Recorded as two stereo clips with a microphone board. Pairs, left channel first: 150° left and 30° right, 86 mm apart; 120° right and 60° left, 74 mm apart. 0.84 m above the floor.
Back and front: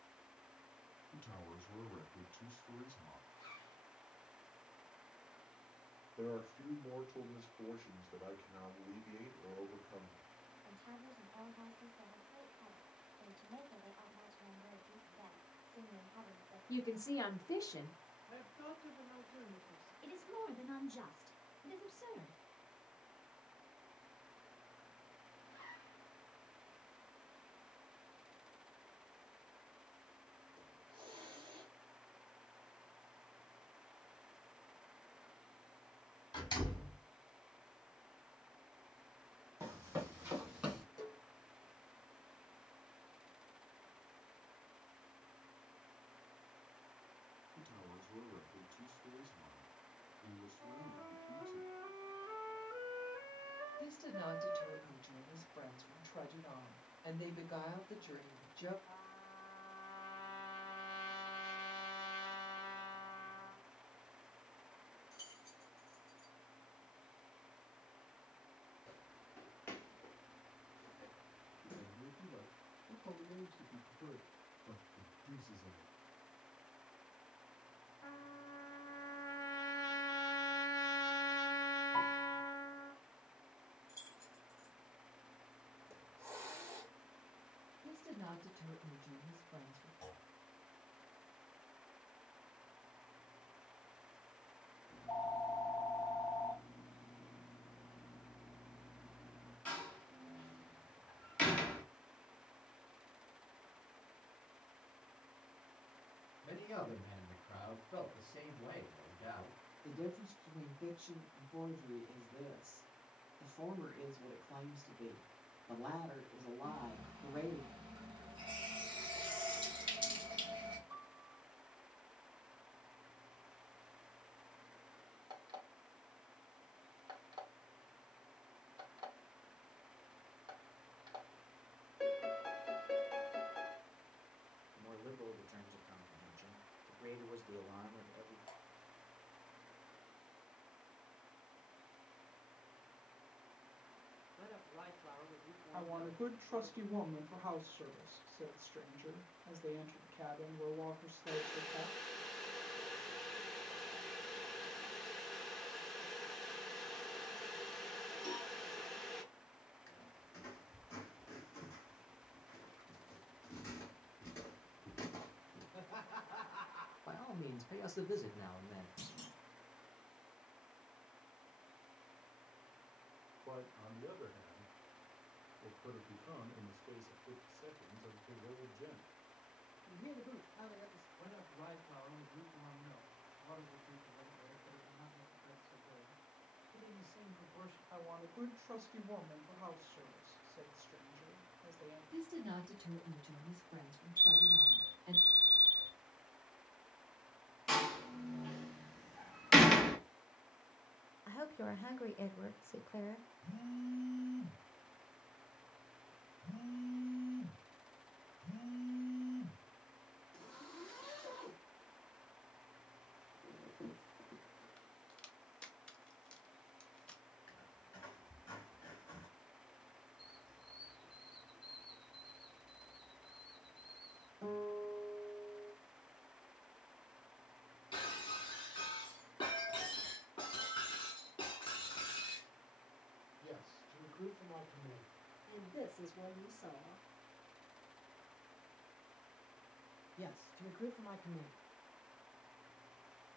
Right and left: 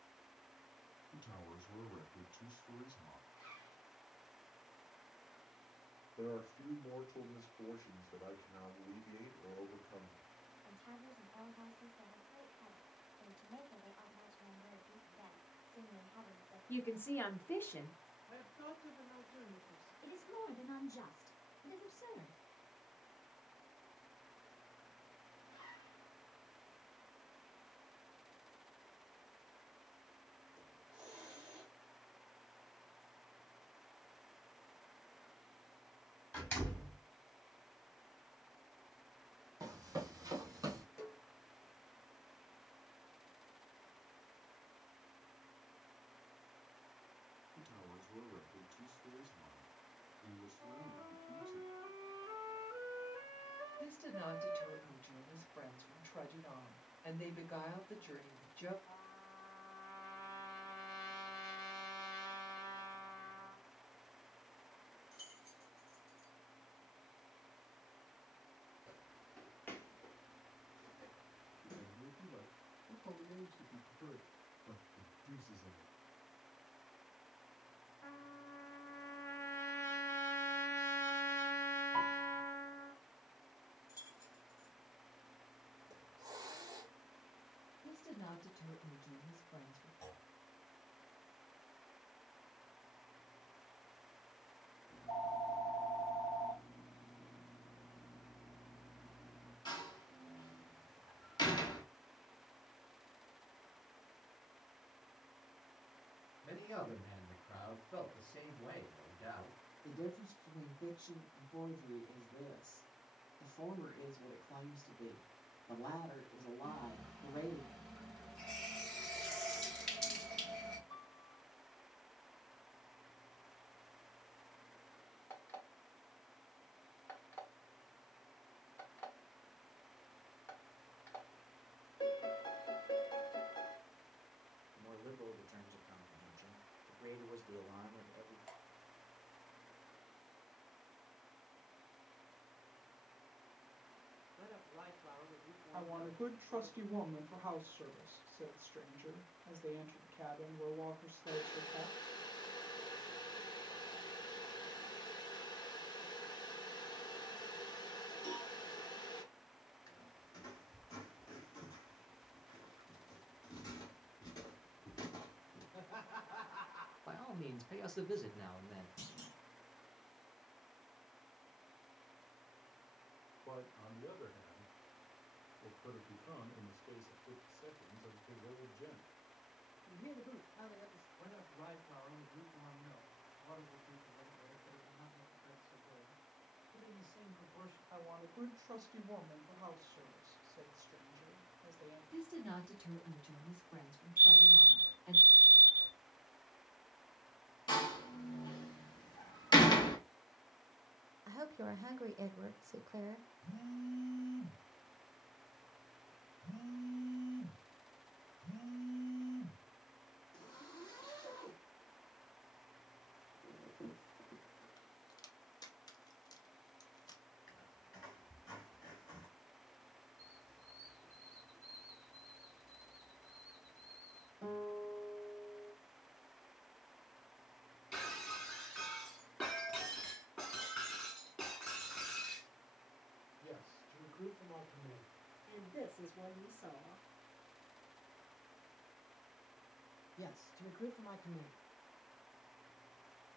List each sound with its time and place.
1.1 s a man speaking: 140° right, 1.7 m
3.3 s a zipper: 160° right, 2 m
6.2 s a man speaking: 110° right, 1.4 m
10.6 s a woman speaking: 20° right, 2 m
16.7 s a woman speaking: 175° right, 0.7 m
18.3 s a woman speaking: 160° right, 2.5 m
20.0 s a woman speaking: 125° right, 0.8 m
25.4 s a zipper: 150° right, 2.5 m
30.6 s a hiss: 20° right, 1.6 m
36.3 s a door slam: 175° left, 1.7 m
39.6 s running footsteps: 20° left, 1.9 m; by 40.8 s 45° left, 1.2 m
41.0 s a snare drum: 170° right, 2 m
47.5 s a man speaking: 25° right, 1.7 m
50.6 s a flute: 10° left, 1.2 m
53.8 s a woman speaking: 175° left, 1.2 m
58.9 s a trumpet: 160° right, 2 m
65.1 s keys jangling: 160° right, 2 m
68.9 s footsteps: 90° left, 0.8 m; by 71.9 s 150° right, 3 m
71.6 s a man speaking: 170° right, 2.5 m
78.0 s a trumpet: 170° right, 0.7 m
81.9 s a piano: 110° left, 0.7 m
83.9 s keys jangling: 155° right, 1.3 m
85.8 s a hiss: 30° left, 0.8 m
87.8 s a woman speaking: 90° right, 0.7 m
90.0 s a clunk: 160° right, 1.2 m
94.9 s a phone ringing: 155° right, 0.8 m
99.7 s a door slam: 135° right, 1.3 m
106.4 s a man speaking: 175° left, 2 m
109.8 s a woman speaking: 125° right, 1.3 m
116.6 s a running tap: 35° right, 1.2 m
120.9 s a piano: 90° right, 0.8 m
125.3 s an alarm clock: 55° right, 1.2 m
132.0 s a piano: 120° right, 0.6 m
134.8 s a man speaking: 25° left, 0.8 m
138.5 s dripping: 160° left, 0.7 m
144.4 s a man speaking: 60° left, 0.8 m
145.7 s a woman speaking: 20° left, 0.8 m
151.3 s boiling: 120° right, 0.8 m
158.2 s a cowbell: 175° right, 3 m
159.9 s a squeak: 150° right, 1.7 m
165.7 s laughter: 160° right, 3 m
167.1 s a man speaking: 160° left, 0.7 m
169.0 s a clunk: 165° right, 2.5 m
173.4 s a man speaking: 75° right, 1.1 m
179.9 s a man speaking: 165° right, 0.5 m
181.2 s a man speaking: 165° right, 3 m
187.9 s a woman speaking: 30° left, 1.0 m
192.1 s a woman speaking: 15° right, 1.9 m
194.2 s a fire alarm: 155° right, 2.5 m
197.7 s a door slam: 125° right, 1.0 m
201.3 s a woman speaking: 95° left, 0.5 m
203.4 s a phone buzzing: 150° right, 2.5 m
210.3 s a zipper: 130° right, 1.3 m
214.8 s a crack: 135° right, 0.6 m
217.5 s a squeak: 150° right, 3.5 m
220.2 s a squeak: straight behind, 3 m
224.4 s a guitar: 10° left, 1.5 m
227.9 s breaking glass: 160° left, 1.2 m
233.4 s a man speaking: straight behind, 3 m
235.5 s a woman speaking: 175° right, 1.0 m
240.2 s a man speaking: 150° right, 0.8 m